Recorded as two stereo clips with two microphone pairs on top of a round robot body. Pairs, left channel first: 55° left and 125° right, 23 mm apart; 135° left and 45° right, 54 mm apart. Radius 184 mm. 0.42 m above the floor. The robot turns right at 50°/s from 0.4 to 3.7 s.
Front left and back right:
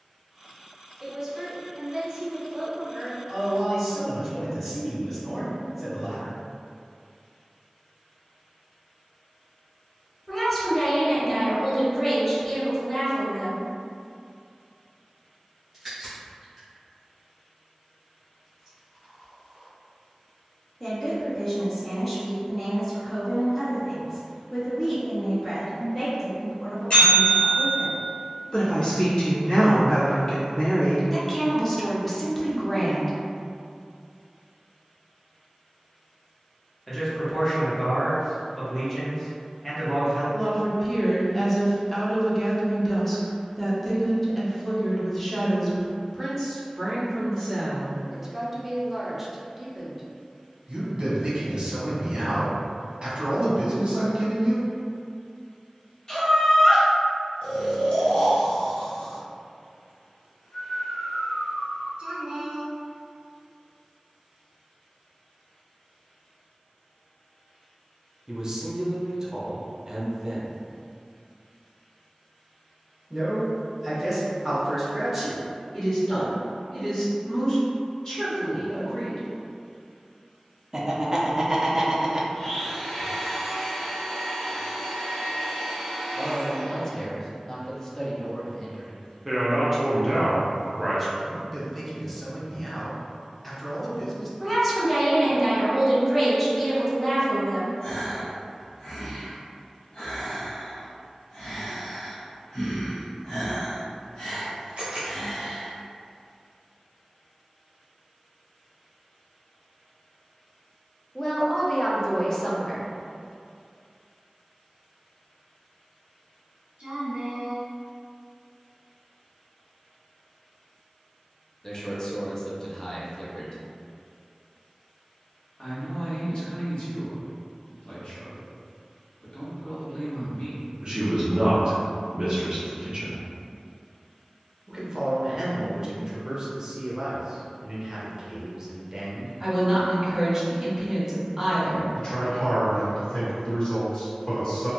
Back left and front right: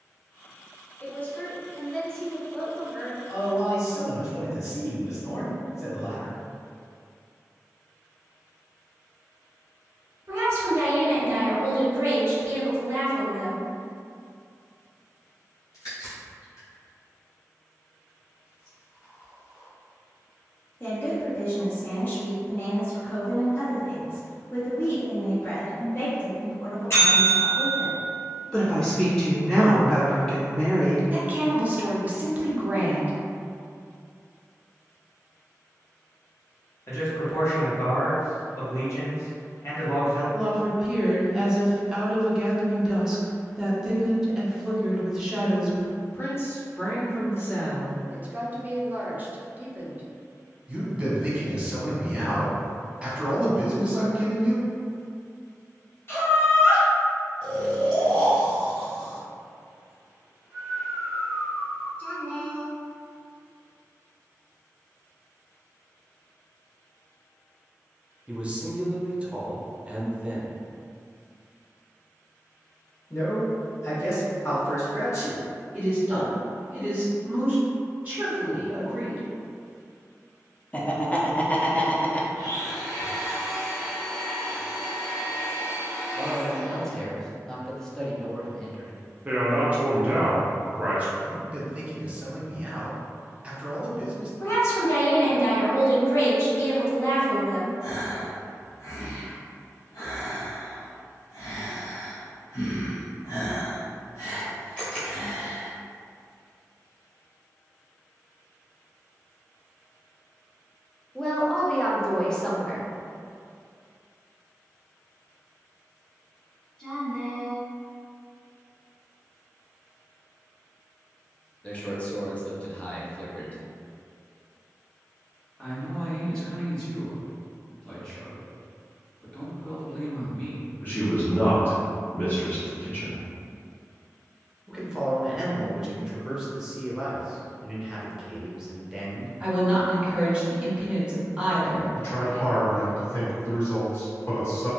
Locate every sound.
1.0 s a woman speaking: 160° left, 1.0 m; by 3.2 s 90° right, 1.0 m
3.3 s a man speaking: 120° left, 1.9 m; by 6.3 s 140° left, 1.9 m
10.3 s a woman speaking: 10° right, 1.4 m
15.7 s a crack: 150° left, 1.3 m
20.8 s a woman speaking: 110° left, 1.4 m
26.9 s a bell: 95° left, 1.3 m
28.5 s a woman speaking: 50° left, 1.6 m
31.1 s a woman speaking: 10° right, 1.0 m
36.9 s a man speaking: 120° left, 1.3 m
40.3 s a woman speaking: straight ahead, 1.0 m
46.0 s a woman speaking: 130° left, 1.6 m
48.1 s a woman speaking: 45° right, 0.9 m
50.7 s a man speaking: 100° right, 1.1 m
56.1 s laughter: 100° left, 1.8 m
57.4 s snoring: 30° left, 1.3 m
62.0 s a woman speaking: 160° right, 1.2 m
68.3 s a man speaking: 75° right, 0.9 m
73.1 s a man speaking: 155° left, 1.6 m
75.7 s a woman speaking: 15° left, 1.7 m
80.7 s laughter: 175° right, 0.7 m
82.3 s a blender: 135° left, 0.9 m
86.2 s a man speaking: 45° left, 1.0 m
89.2 s a man speaking: 30° right, 0.9 m
91.2 s a man speaking: 10° right, 1.0 m
94.4 s a woman speaking: 135° left, 1.2 m
97.8 s a gasp: 110° left, 0.6 m
104.8 s a camera shutter: 150° right, 0.9 m
111.2 s a woman speaking: 55° left, 1.0 m
116.8 s a woman speaking: 140° right, 1.5 m
121.6 s a man speaking: 70° left, 0.8 m
125.6 s a man speaking: 55° left, 1.6 m
130.8 s a man speaking: straight behind, 1.0 m
134.7 s a man speaking: 85° right, 1.0 m
139.4 s a woman speaking: 60° right, 1.3 m
141.9 s a man speaking: 90° left, 1.6 m